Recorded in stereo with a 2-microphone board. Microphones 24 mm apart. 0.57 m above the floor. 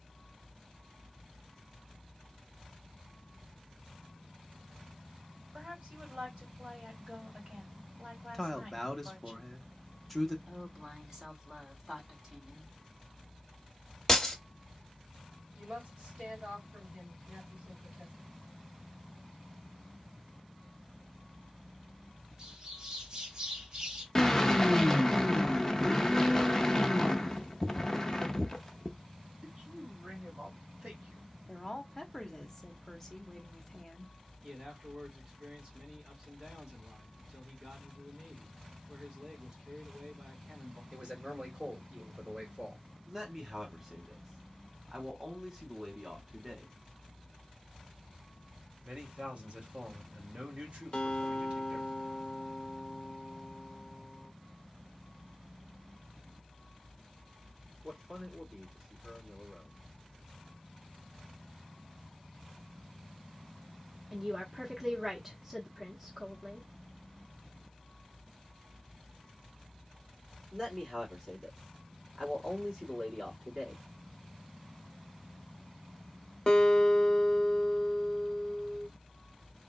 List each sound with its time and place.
5.5 s a woman speaking: 40° right (ahead or behind), 3 m
8.3 s a man speaking: 5° left (ahead or behind), 0.7 m
10.5 s a woman speaking: 20° right (ahead or behind), 1.8 m
14.1 s breaking glass: 20° left (ahead or behind), 0.6 m
15.5 s a woman speaking: 50° right (ahead or behind), 2.5 m
22.4 s a bird: 30° right (ahead or behind), 0.8 m
24.1 s a drill: 15° left (ahead or behind), 0.5 m
29.4 s a man speaking: 55° right (ahead or behind), 2.5 m
31.5 s a woman speaking: 20° left (ahead or behind), 0.7 m
34.4 s a man speaking: 25° right (ahead or behind), 2 m
40.9 s a man speaking: 40° right (ahead or behind), 1.8 m
43.1 s a man speaking: 15° right (ahead or behind), 1.3 m
48.8 s a man speaking: 50° right (ahead or behind), 1.2 m
50.9 s a guitar: 30° left (ahead or behind), 1.0 m
57.8 s a man speaking: 20° right (ahead or behind), 1.5 m
64.1 s a woman speaking: 10° right (ahead or behind), 0.7 m
70.5 s a man speaking: 20° right (ahead or behind), 1.4 m
76.5 s a guitar: 30° left (ahead or behind), 0.8 m